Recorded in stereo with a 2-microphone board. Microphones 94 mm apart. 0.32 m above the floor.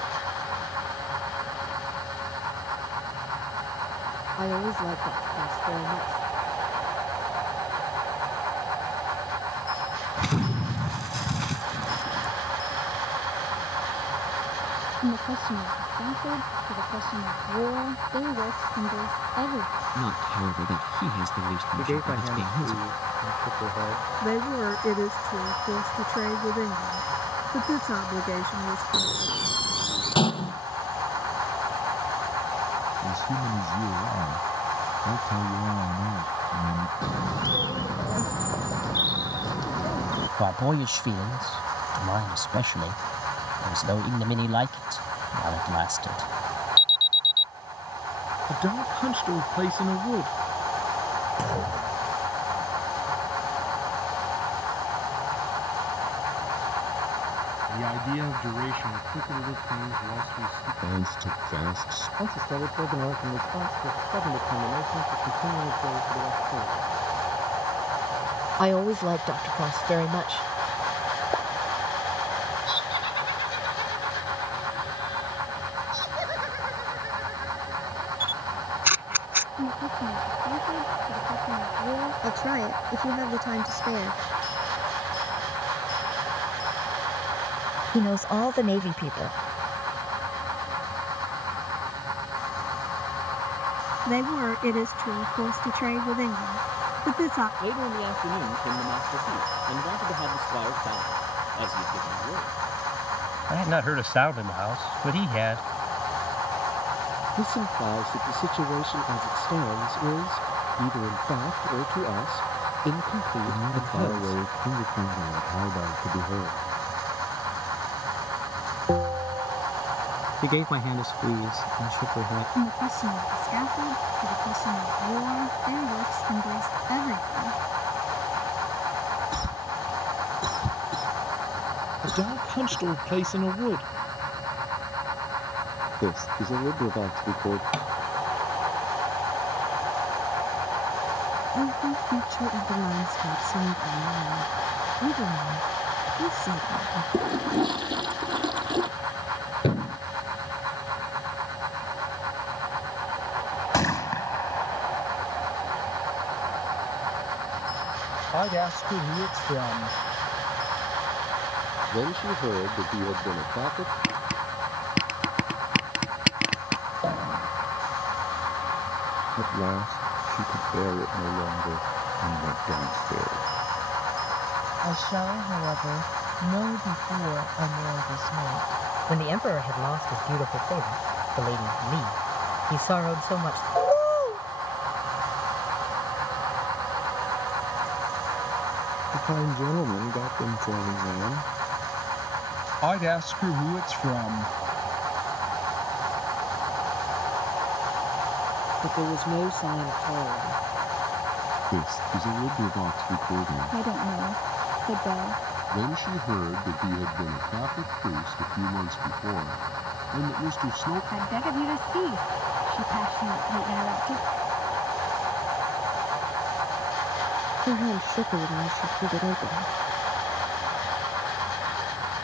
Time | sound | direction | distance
4.4 | a woman speaking | centre (ahead or behind) | ?
10.2 | an explosion | centre (ahead or behind) | ?
15.0 | a woman speaking | 65° right (ahead or behind) | ?
19.9 | a man speaking | 5° right (ahead or behind) | ?
21.8 | a man speaking | centre (ahead or behind) | ?
24.2 | a woman speaking | 25° left (ahead or behind) | ?
28.9 | a door slam | 75° left (ahead or behind) | ?
33.0 | a man speaking | 40° left (ahead or behind) | ?
37.0 | a bird | 45° left (ahead or behind) | ?
40.4 | a man speaking | 55° right (ahead or behind) | ?
46.8 | an alarm | 65° left (ahead or behind) | ?
48.5 | a man speaking | 15° right (ahead or behind) | ?
51.4 | a clunk | 10° right (ahead or behind) | ?
57.7 | a man speaking | 20° right (ahead or behind) | ?
60.8 | a man speaking | 55° right (ahead or behind) | ?
62.2 | a man speaking | 30° right (ahead or behind) | ?
68.6 | a woman speaking | 10° right (ahead or behind) | ?
71.3 | a pop | 30° left (ahead or behind) | ?
72.7 | laughter | 70° left (ahead or behind) | ?
75.9 | laughter | 40° right (ahead or behind) | ?
78.2 | a camera shutter | 25° right (ahead or behind) | ?
79.6 | a woman speaking | 75° right (ahead or behind) | ?
82.2 | a woman speaking | 45° right (ahead or behind) | ?
87.9 | a woman speaking | 25° left (ahead or behind) | ?
94.1 | a woman speaking | 25° right (ahead or behind) | ?
97.6 | a man speaking | 70° right (ahead or behind) | ?
103.5 | a man speaking | 15° right (ahead or behind) | ?
107.4 | a man speaking | 85° left | ?
113.5 | a man speaking | 15° left (ahead or behind) | ?
118.9 | a bell | 75° right (ahead or behind) | ?
120.4 | a man speaking | 45° left (ahead or behind) | ?
122.5 | a woman speaking | 40° left (ahead or behind) | ?
129.3 | a cough | 55° right (ahead or behind) | ?
132.0 | a man speaking | 5° left (ahead or behind) | ?
136.0 | a man speaking | 50° left (ahead or behind) | ?
137.7 | tapping | 10° right (ahead or behind) | ?
141.5 | a woman speaking | 45° left (ahead or behind) | ?
147.1 | a toilet flushing | 60° right (ahead or behind) | ?
149.6 | a thud | 80° left | ?
153.7 | a gunshot | 40° left (ahead or behind) | ?
158.3 | a woman speaking | 40° left (ahead or behind) | ?
161.9 | a man speaking | 70° right (ahead or behind) | ?
164.0 | tapping | 15° right (ahead or behind) | ?
167.0 | a pop | 75° right (ahead or behind) | ?
169.4 | a man speaking | 40° right (ahead or behind) | ?
174.8 | a woman speaking | 50° right (ahead or behind) | ?
179.1 | a man speaking | 25° left (ahead or behind) | ?
183.8 | a bird | 25° left (ahead or behind) | ?
189.1 | a man speaking | 35° left (ahead or behind) | ?
192.8 | a woman speaking | 5° left (ahead or behind) | ?
198.8 | a woman speaking | 80° left | ?
201.7 | a man speaking | 60° left (ahead or behind) | ?
203.7 | a woman speaking | 5° right (ahead or behind) | ?
205.7 | a man speaking | 55° right (ahead or behind) | ?
211.1 | a woman speaking | 15° right (ahead or behind) | ?
217.6 | a woman speaking | 45° right (ahead or behind) | ?